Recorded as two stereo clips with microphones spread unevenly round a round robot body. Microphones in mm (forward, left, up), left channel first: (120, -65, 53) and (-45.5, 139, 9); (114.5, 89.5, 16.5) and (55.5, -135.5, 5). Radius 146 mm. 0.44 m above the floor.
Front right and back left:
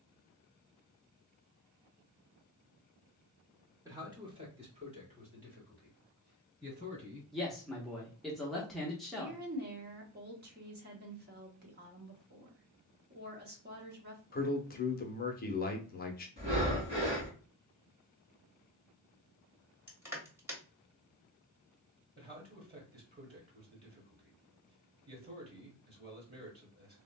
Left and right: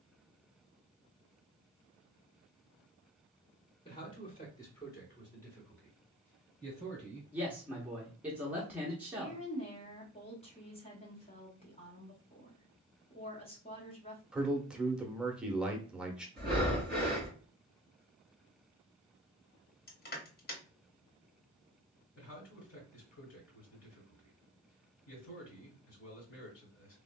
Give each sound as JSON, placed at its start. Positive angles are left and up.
{"t": 3.9, "sound": "a man speaking", "azimuth_deg": 110, "distance_m": 1.4}
{"t": 7.3, "sound": "a man speaking", "azimuth_deg": -170, "distance_m": 0.7}
{"t": 9.2, "sound": "a woman speaking", "azimuth_deg": 135, "distance_m": 1.0}
{"t": 14.3, "sound": "a man speaking", "azimuth_deg": -30, "distance_m": 0.8}
{"t": 16.4, "sound": "breathing", "azimuth_deg": -160, "distance_m": 2.0}
{"t": 19.9, "sound": "crushing", "azimuth_deg": 70, "distance_m": 1.1}
{"t": 22.2, "sound": "a man speaking", "azimuth_deg": 75, "distance_m": 1.2}